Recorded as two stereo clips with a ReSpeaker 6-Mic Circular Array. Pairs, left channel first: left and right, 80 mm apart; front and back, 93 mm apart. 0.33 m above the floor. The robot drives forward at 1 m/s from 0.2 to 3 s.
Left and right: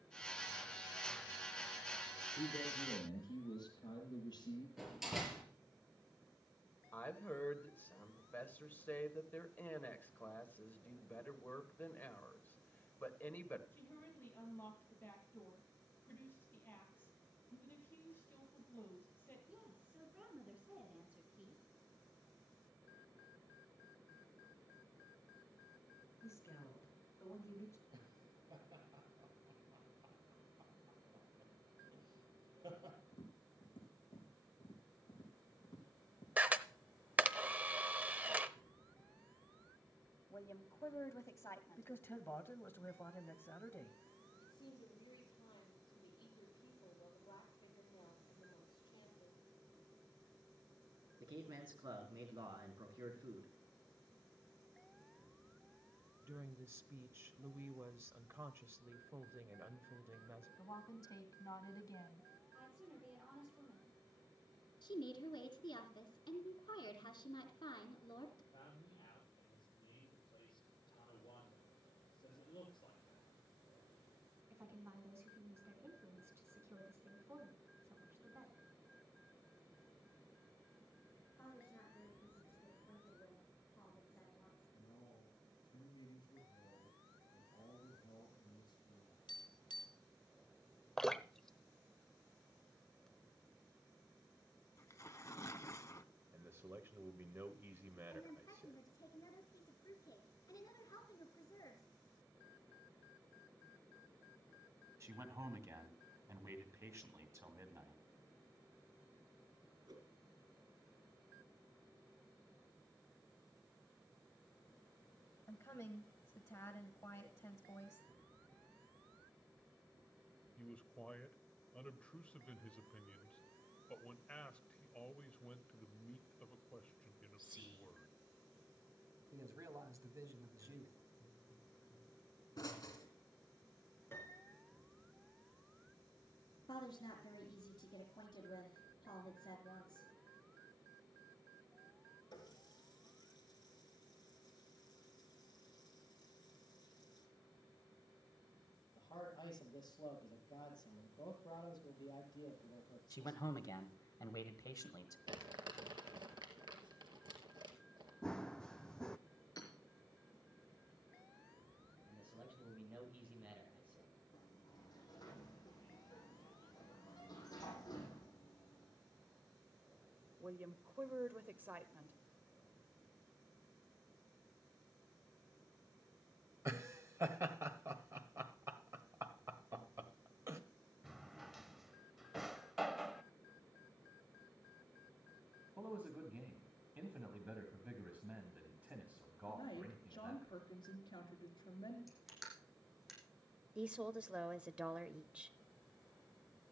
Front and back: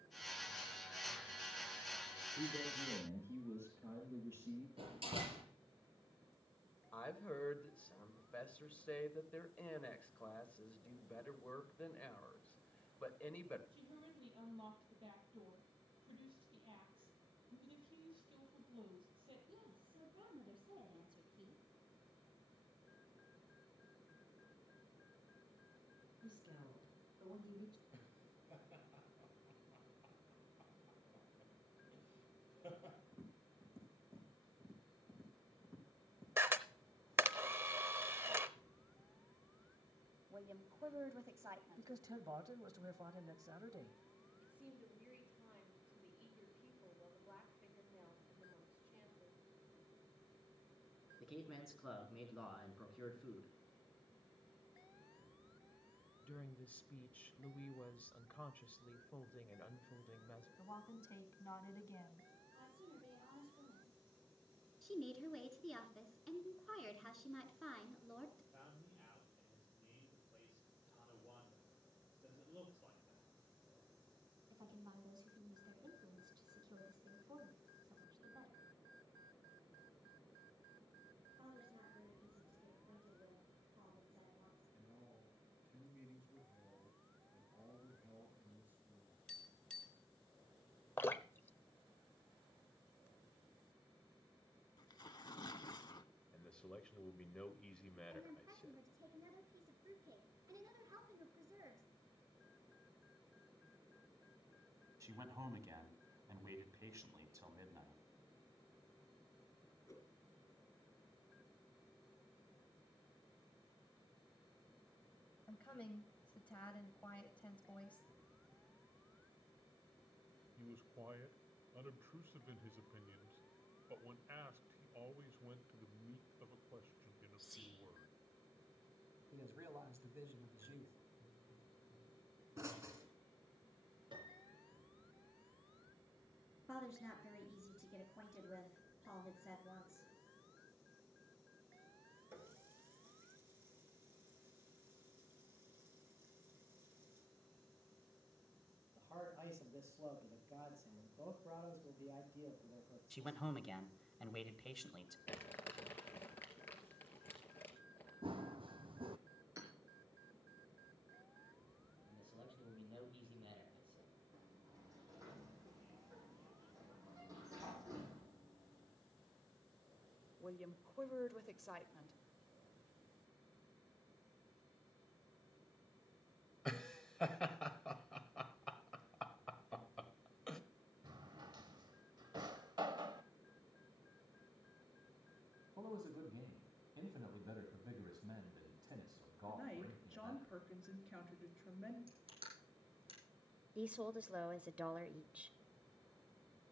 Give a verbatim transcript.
Two days later, he was proudly received. I've heard that some professors say that their annex classes do better work than ours, but any better. She hurriedly unlocked the back door, produced the axe, and with a few skillful blows said, "Yes, your grandmother said," answered Keith. He scowled, but when he reached William quivered with excitement. Because Ted Barton was to have fought him next Saturday. It seemed a weary time to the eager people while the black figure knelt and the monks chanted. The Caveman's Club made law and procured food. During this speech, Louis was unconsciously folding and unfolding Mazarin. The wapentake nodded again. I've seen her be an honest woman. She made her way to the office and inquired how she might find Lord... Found me out and has named the place Tonawanda. Says it looks like that. If I can find those who can use their influence to secure this thing for me, so much the better. Father's not very easy to get acquainted with, Paul had said once. No, two meetings were held, and all were held in this room. And the selection will be no easy matter, I said. Her to take another piece of fruitcake and another helping of preserves. She went home again and waited patiently till midnight. I'm coming, said Tad in a quiet, tense voice. He was quiet, unobtrusive in his opinions, but when asked, he always went to the meat of a question in a few words. He has realized the vision of his youth. Father's not very easy to get acquainted with, Paul had said once. The hard ice of this slope is a godsend. Both grottos will be ideal for their purposes. She went home again and waited patiently. And the selection will be no easy matter, I said. William quivered with excitement. Polo is a good game, infinitely better for vigorous men than tennis or golf or anything. John like Perkins encountered a tremendous... These sold as low as a dollar each.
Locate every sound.
2.4 s a man speaking: 110° left, 8 m; by 4.7 s 115° left, 8.5 m
4.8 s a door slam: 175° right, 5.5 m
6.9 s a woman speaking: 55° left, 1.3 m
13.7 s a woman speaking: 160° left, 9 m
19.5 s a woman speaking: 160° right, 3.5 m
26.2 s a woman speaking: 145° left, 6.5 m
27.9 s laughter: 120° right, 6.5 m
33.1 s tapping: 115° left, 6.5 m
36.4 s a camera shutter: 140° right, 0.7 m
40.3 s a woman speaking: 130° left, 2 m
41.8 s a man speaking: 145° left, 1.5 m
44.4 s a woman speaking: 105° left, 7 m
51.2 s a man speaking: 95° right, 3 m
56.2 s a woman speaking: 60° right, 1.0 m
60.6 s a woman speaking: 60° left, 2.5 m
62.5 s a woman speaking: 165° right, 8 m
64.8 s a woman speaking: 85° left, 3.5 m
68.5 s a man speaking: 105° left, 6 m
74.5 s a woman speaking: 145° right, 3.5 m
81.4 s a woman speaking: 155° left, 5 m
84.7 s a man speaking: 110° left, 7.5 m
89.3 s tapping: 85° left, 5 m
91.0 s dripping: 15° left, 0.7 m
94.8 s tearing paper: 40° left, 0.6 m
96.3 s a man speaking: 70° right, 1.2 m
98.1 s a woman speaking: 130° left, 4 m
105.0 s a man speaking: 135° right, 2.5 m
109.9 s a whoosh: 60° right, 4 m
115.5 s a woman speaking: 70° left, 1.3 m
120.6 s a man speaking: 150° left, 1.0 m
127.4 s whispering: 90° right, 3.5 m
129.3 s a man speaking: 125° right, 2.5 m
131.2 s a pop: 120° left, 3 m
134.1 s a piano: 150° left, 4 m
136.7 s a woman speaking: 100° left, 4.5 m
142.3 s a running tap: 115° left, 3.5 m
148.9 s a man speaking: 120° left, 7.5 m
153.1 s a man speaking: 85° left, 1.4 m
155.3 s crumpling: 70° right, 1.9 m
158.2 s running footsteps: 170° left, 0.7 m
159.6 s hammering: 125° left, 5 m
162.1 s a man speaking: 155° right, 9 m
164.3 s a sliding door: 130° left, 7 m
170.4 s a woman speaking: 90° right, 1.1 m
176.7 s laughter: 80° right, 1.4 m
181.0 s a drawer: 175° right, 0.6 m
185.8 s a man speaking: 155° right, 2.5 m
189.5 s a woman speaking: 100° left, 4.5 m
192.1 s crushing: 175° right, 6.5 m
193.8 s a woman speaking: 135° right, 0.9 m